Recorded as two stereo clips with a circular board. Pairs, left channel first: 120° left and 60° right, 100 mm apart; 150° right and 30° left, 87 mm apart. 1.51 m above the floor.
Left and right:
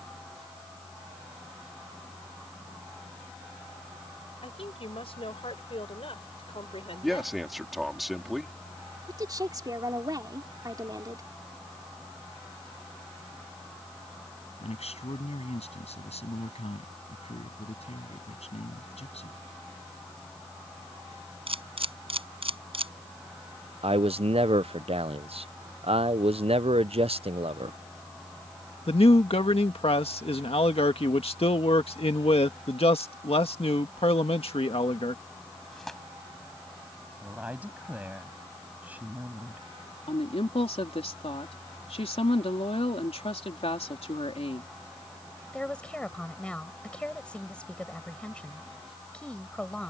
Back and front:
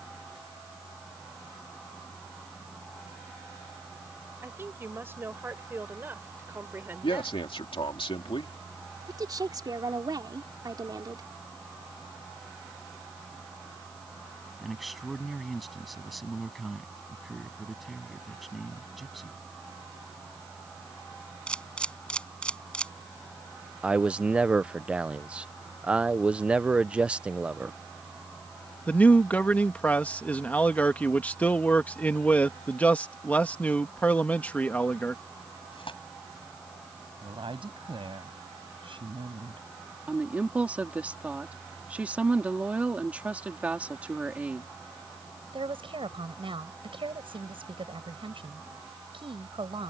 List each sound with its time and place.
4.4 s a woman speaking: 95° left
7.0 s a man speaking: 150° right
9.1 s a woman speaking: 10° right
14.6 s a man speaking: 120° left
21.5 s a camera shutter: 70° right
23.8 s a man speaking: 45° right
28.9 s a man speaking: 135° left
35.7 s tearing paper: 155° right
37.2 s a woman speaking: 15° left
40.1 s a woman speaking: 105° left
45.5 s a woman speaking: 40° left